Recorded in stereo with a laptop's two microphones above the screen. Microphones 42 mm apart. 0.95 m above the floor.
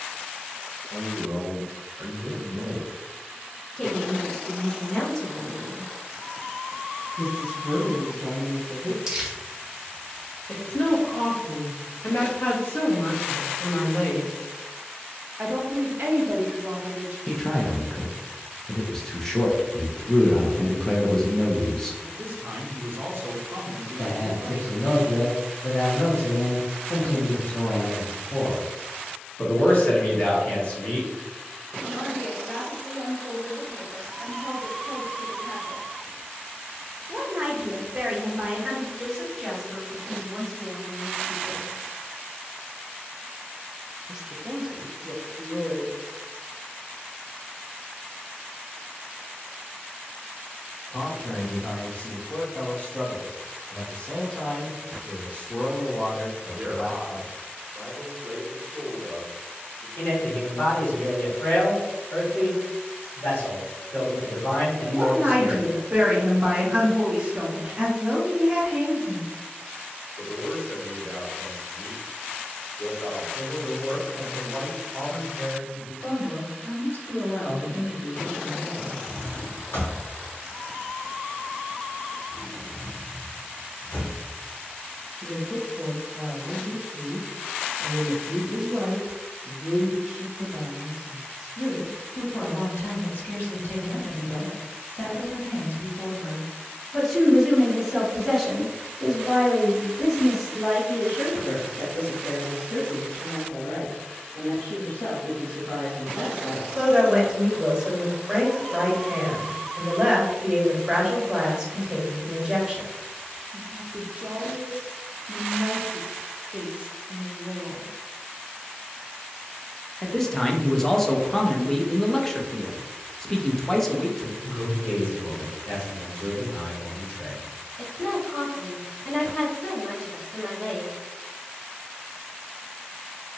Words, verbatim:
On your own. Are you taking notes? Taking notes to make notes of me. Missus Hurley is writing with the book. It's no coffee, and I've had so much of it on my leg. I don't believe anybody could offer it. He tried on the coat, but it was too short, and he threw it off and declared it was no use. This time he was also commenting. Dad fixed no good, but I wrote to him, continue to throw on his floor. But the worst enemy thou canst meet. Margaret rapidly unfolded the paper and held it close to the candle. What might be a fairy by an unpleasant jasper between once more and once before? It's the one that gets the word. Tom turned behind to see the poor fellow struggle, and at the same time, there was a swirl in the water and a black light. Connected human body is merely a frail, earthly vessel filled with the divine and immortal spirit. What might do bury him by an unholy stone, as though he had hanged him? For the worst of me thou canst meet, wilt thou kindle the work of the white auburn hair to be? Barbara, I must be allowed an interview with my mother. They put forth flowers each week, and when the fruit was ripe, the wind shook the boughs and split it. Who for a long time had scarcely taken up any book, sat with her hands before her. But soon resuming his self-possession, his wily, business-like, he assured her that this affair was certainly to turn out all right, and that she herself would be surprised and satisfied. Clodagh went to meet Wilson with a frank right hand, and the left being the fragile glass containing the injection. He had the jolliest, nicest face in the world. At this time, he was also prominently in the lecture field, speaking twice a week to the group gazed a moment, casting an observing eye over Trey. It's no coffee, and I've had so much of it for my leg.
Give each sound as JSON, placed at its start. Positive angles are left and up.
{"t": 0.9, "sound": "a man speaking", "side_deg": -60, "distance_m": 0.8}
{"t": 3.8, "sound": "a woman speaking", "side_deg": 20, "distance_m": 0.7}
{"t": 7.2, "sound": "a woman speaking", "side_deg": -45, "distance_m": 1.1}
{"t": 9.1, "sound": "crumpling", "side_deg": -10, "distance_m": 1.4}
{"t": 10.5, "sound": "a woman speaking", "side_deg": 50, "distance_m": 0.7}
{"t": 15.4, "sound": "a woman speaking", "side_deg": -45, "distance_m": 0.6}
{"t": 17.3, "sound": "a man speaking", "side_deg": 15, "distance_m": 0.6}
{"t": 22.1, "sound": "a man speaking", "side_deg": -55, "distance_m": 0.7}
{"t": 24.0, "sound": "a man speaking", "side_deg": 50, "distance_m": 1.1}
{"t": 29.4, "sound": "a man speaking", "side_deg": 35, "distance_m": 1.4}
{"t": 31.8, "sound": "a woman speaking", "side_deg": 75, "distance_m": 1.7}
{"t": 37.1, "sound": "a woman speaking", "side_deg": -25, "distance_m": 0.8}
{"t": 39.0, "sound": "a woman speaking", "side_deg": 0, "distance_m": 1.2}
{"t": 44.1, "sound": "a woman speaking", "side_deg": -10, "distance_m": 0.6}
{"t": 50.9, "sound": "a man speaking", "side_deg": 35, "distance_m": 1.4}
{"t": 56.4, "sound": "a man speaking", "side_deg": -50, "distance_m": 0.8}
{"t": 60.0, "sound": "a man speaking", "side_deg": 75, "distance_m": 1.5}
{"t": 64.9, "sound": "a woman speaking", "side_deg": -25, "distance_m": 0.6}
{"t": 70.2, "sound": "a man speaking", "side_deg": 70, "distance_m": 1.6}
{"t": 73.3, "sound": "a man speaking", "side_deg": 15, "distance_m": 1.0}
{"t": 76.0, "sound": "a woman speaking", "side_deg": 50, "distance_m": 1.6}
{"t": 79.1, "sound": "a drawer", "side_deg": 65, "distance_m": 1.7}
{"t": 85.2, "sound": "a woman speaking", "side_deg": -10, "distance_m": 1.4}
{"t": 91.6, "sound": "a woman speaking", "side_deg": 65, "distance_m": 1.3}
{"t": 96.9, "sound": "a woman speaking", "side_deg": 5, "distance_m": 1.2}
{"t": 100.9, "sound": "a woman speaking", "side_deg": 55, "distance_m": 1.9}
{"t": 106.7, "sound": "a woman speaking", "side_deg": -15, "distance_m": 1.2}
{"t": 113.5, "sound": "a woman speaking", "side_deg": -35, "distance_m": 0.6}
{"t": 120.0, "sound": "a man speaking", "side_deg": 10, "distance_m": 0.6}
{"t": 124.4, "sound": "a man speaking", "side_deg": 65, "distance_m": 1.7}
{"t": 127.8, "sound": "a woman speaking", "side_deg": 40, "distance_m": 1.3}